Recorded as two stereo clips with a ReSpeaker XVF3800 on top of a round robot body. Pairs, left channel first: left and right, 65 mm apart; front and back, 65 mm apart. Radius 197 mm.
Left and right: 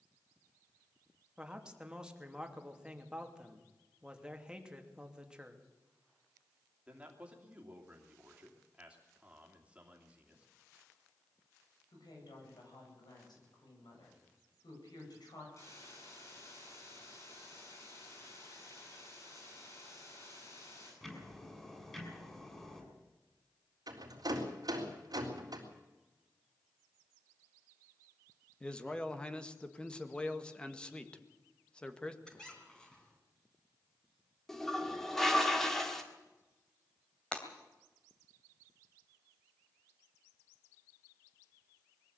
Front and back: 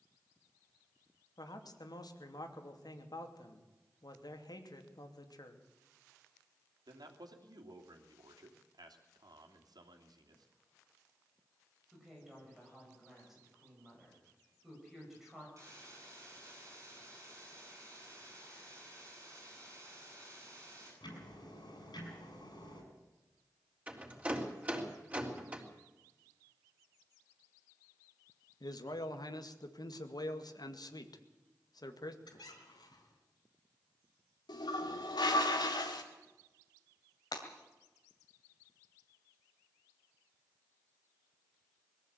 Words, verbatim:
Perhaps the most remarkable thing about them was their hatred of the Church. "Then that wasn't you over in the orchard?" asked Tom in some uneasiness. Bouquet darted a haughty glance at the Queen Mother, who appeared to try... His Royal Highness the Prince of Wales and Suite, Sir Percy...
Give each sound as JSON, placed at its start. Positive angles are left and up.
{"t": 1.4, "sound": "a man speaking", "azimuth_deg": -15, "distance_m": 3.0}
{"t": 6.9, "sound": "a man speaking", "azimuth_deg": -165, "distance_m": 3.0}
{"t": 11.9, "sound": "a woman speaking", "azimuth_deg": 95, "distance_m": 9.0}
{"t": 15.6, "sound": "a hiss", "azimuth_deg": 135, "distance_m": 10.0}
{"t": 21.0, "sound": "ticking", "azimuth_deg": 5, "distance_m": 6.5}
{"t": 23.9, "sound": "a rattle", "azimuth_deg": -110, "distance_m": 3.5}
{"t": 28.6, "sound": "a man speaking", "azimuth_deg": 15, "distance_m": 1.9}
{"t": 32.2, "sound": "a squeak", "azimuth_deg": 10, "distance_m": 3.5}
{"t": 34.5, "sound": "a toilet flushing", "azimuth_deg": 5, "distance_m": 1.8}
{"t": 37.3, "sound": "breaking glass", "azimuth_deg": 15, "distance_m": 2.5}